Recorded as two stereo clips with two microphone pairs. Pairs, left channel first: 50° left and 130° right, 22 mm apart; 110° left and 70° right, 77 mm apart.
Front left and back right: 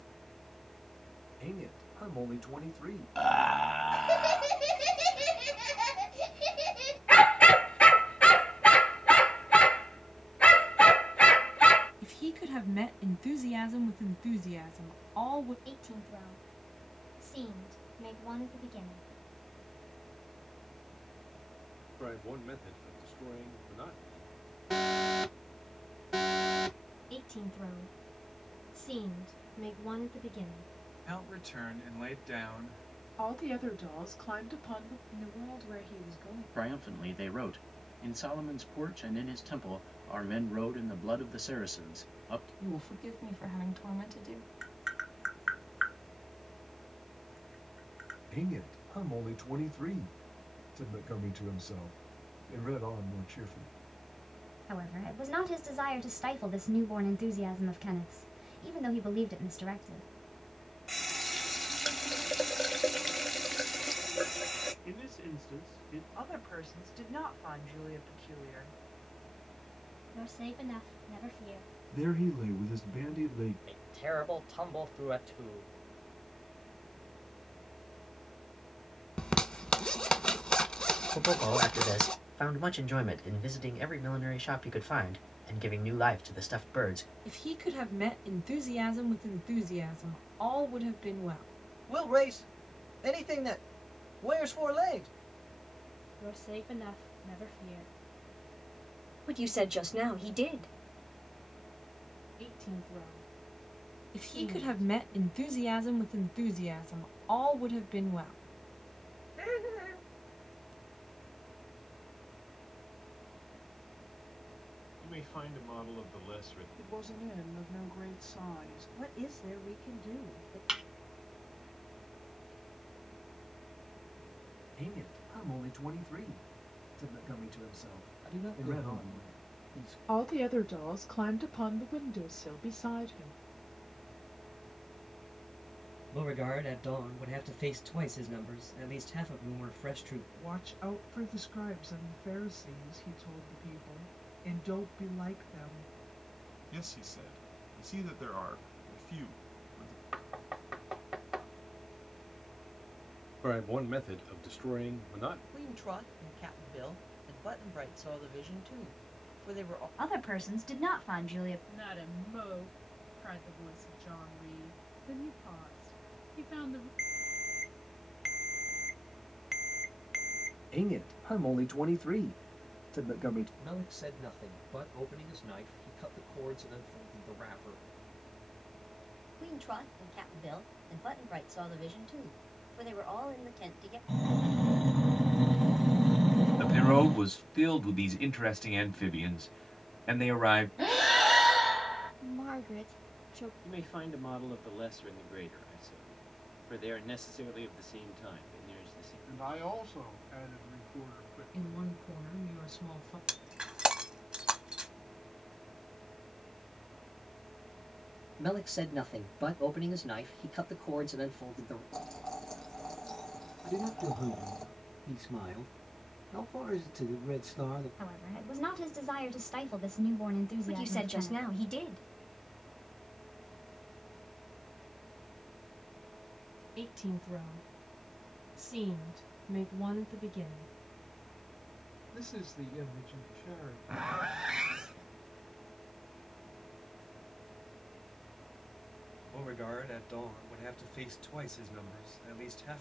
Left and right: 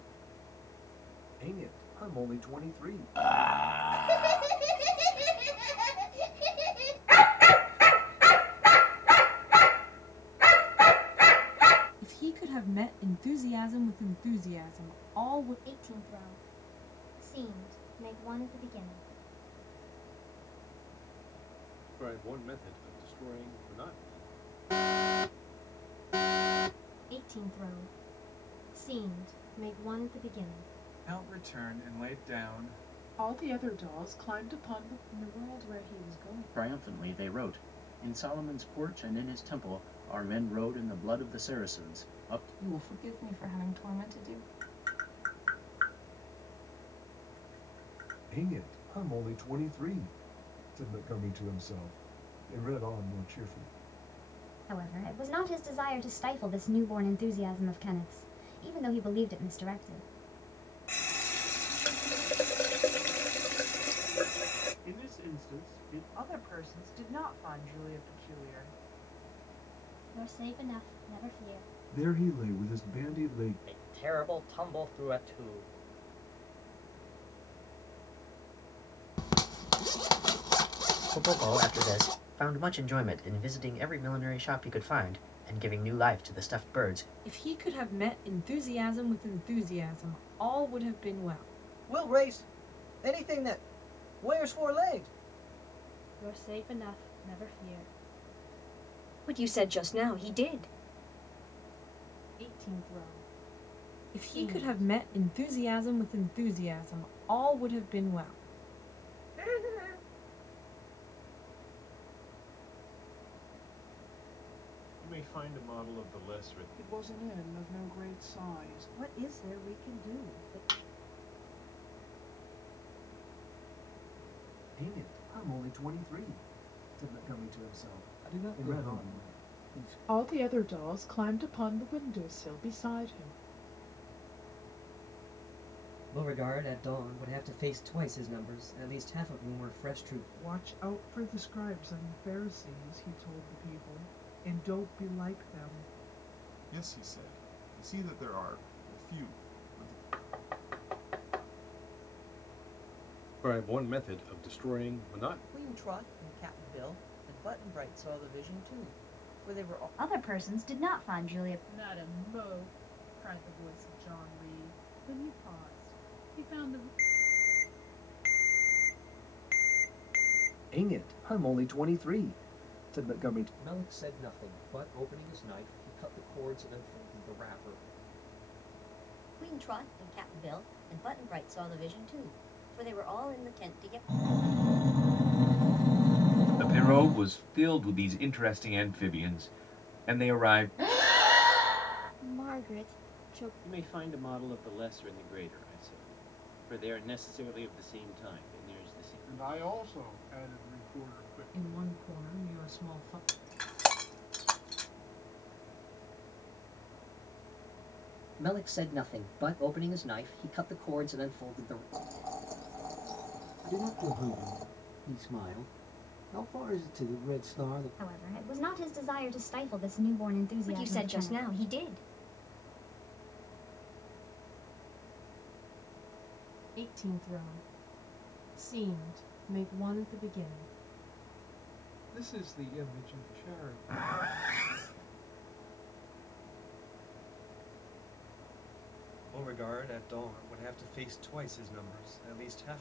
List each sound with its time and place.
1.4 s a man speaking: 45° right, 1.3 m
3.1 s laughter: 100° left, 1.4 m
7.1 s a dog barking: 60° left, 1.1 m
12.0 s a woman speaking: 55° right, 1.6 m
15.7 s a woman speaking: 35° right, 1.4 m
22.0 s a man speaking: 10° right, 1.7 m
24.7 s an alarm: 40° right, 1.6 m
27.1 s a woman speaking: 15° right, 2.5 m
31.1 s a man speaking: 30° right, 2 m
33.2 s a woman speaking: straight ahead, 1.5 m
35.1 s a woman speaking: 40° right, 2 m
36.5 s a man speaking: 50° right, 1.6 m
42.6 s a woman speaking: 25° right, 2.5 m
44.6 s tapping: 60° right, 2 m
48.3 s a man speaking: 25° right, 2.5 m
54.7 s a woman speaking: straight behind, 1.5 m
60.9 s a running tap: 130° left, 0.6 m
64.8 s a man speaking: 25° right, 2.5 m
66.2 s a woman speaking: 25° right, 2 m
70.1 s a woman speaking: 50° right, 2.0 m
71.9 s a man speaking: 140° left, 1.1 m
73.7 s a man speaking: 100° right, 1.0 m
79.2 s a zipper: 90° left, 0.7 m
81.2 s a man speaking: 5° left, 1.9 m
87.2 s a woman speaking: 130° right, 1.3 m
91.9 s a man speaking: 75° right, 1.2 m
96.2 s a woman speaking: 30° right, 0.9 m
99.3 s a woman speaking: 155° right, 0.9 m
102.4 s a woman speaking: 50° left, 1.1 m
104.1 s a woman speaking: 75° left, 1.1 m
109.4 s laughter: 30° right, 0.9 m
115.0 s a man speaking: 50° left, 1.5 m
116.8 s a woman speaking: straight ahead, 1.5 m
119.0 s a woman speaking: 35° right, 1.4 m
120.7 s a thud: 70° right, 1.1 m
124.8 s a man speaking: 35° right, 2 m
128.2 s a man speaking: 140° left, 1.0 m
130.1 s a woman speaking: 25° left, 1.3 m
136.1 s a man speaking: 65° right, 2.5 m
140.4 s a woman speaking: 120° left, 1.4 m
146.7 s a man speaking: 60° right, 2 m
150.1 s knocking: 125° right, 1.1 m
153.4 s a man speaking: 175° left, 0.9 m
155.5 s a woman speaking: 65° right, 1.1 m
160.0 s a woman speaking: 10° right, 2.0 m
161.7 s a woman speaking: 20° right, 1.6 m
167.0 s a ringtone: 70° right, 0.7 m
170.7 s a man speaking: 40° left, 1.0 m
173.6 s a man speaking: 75° right, 1.3 m
179.4 s a woman speaking: 145° right, 1.3 m
184.1 s breathing: 60° right, 2.5 m
186.6 s a man speaking: 5° right, 1.7 m
190.8 s breathing: 50° right, 1.5 m
192.2 s a woman speaking: 5° right, 1.0 m
193.6 s a man speaking: 5° right, 1.4 m
199.3 s a man speaking: 5° right, 1.9 m
201.5 s a woman speaking: 15° right, 2.5 m
203.3 s breaking glass: 170° right, 0.6 m
208.4 s a man speaking: 25° right, 1.7 m
211.9 s boiling: 15° right, 1.1 m
213.6 s a man speaking: 55° right, 2.0 m
218.0 s a woman speaking: 80° left, 1.2 m
220.7 s a woman speaking: 40° left, 1.5 m
226.8 s a woman speaking: 65° right, 2.5 m
232.1 s a man speaking: 5° left, 1.7 m
233.9 s a zipper: 170° left, 0.8 m
239.3 s a man speaking: 40° left, 1.6 m